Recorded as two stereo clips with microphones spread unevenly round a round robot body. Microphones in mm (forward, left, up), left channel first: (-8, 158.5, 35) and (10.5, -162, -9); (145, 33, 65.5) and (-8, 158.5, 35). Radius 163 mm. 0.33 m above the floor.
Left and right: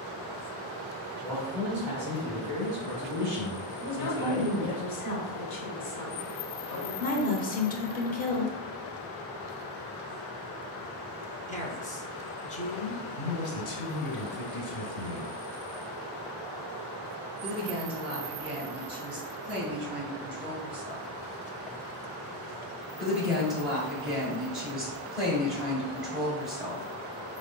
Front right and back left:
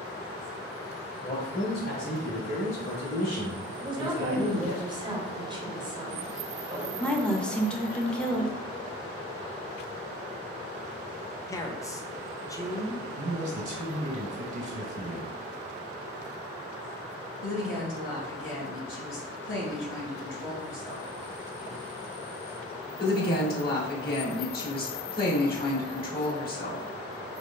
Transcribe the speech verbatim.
What forms has interference resolution? It was not Marina herself that she was summoned. My love seemed to have been killed. Paris, June. When was the two hundred fifty-fifth year? Lily began to laugh again, and she was plainly trying to control herself. Lily began to laugh again, and she was plainly trying to control herself.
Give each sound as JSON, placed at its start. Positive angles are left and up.
{"t": 1.2, "sound": "a man speaking", "azimuth_deg": 5, "distance_m": 2.0}
{"t": 3.8, "sound": "a woman speaking", "azimuth_deg": 95, "distance_m": 1.7}
{"t": 7.0, "sound": "a woman speaking", "azimuth_deg": 65, "distance_m": 1.0}
{"t": 11.5, "sound": "a man speaking", "azimuth_deg": 35, "distance_m": 0.9}
{"t": 13.2, "sound": "a man speaking", "azimuth_deg": 110, "distance_m": 2.0}
{"t": 17.4, "sound": "a woman speaking", "azimuth_deg": -35, "distance_m": 2.5}
{"t": 23.0, "sound": "a woman speaking", "azimuth_deg": -5, "distance_m": 1.9}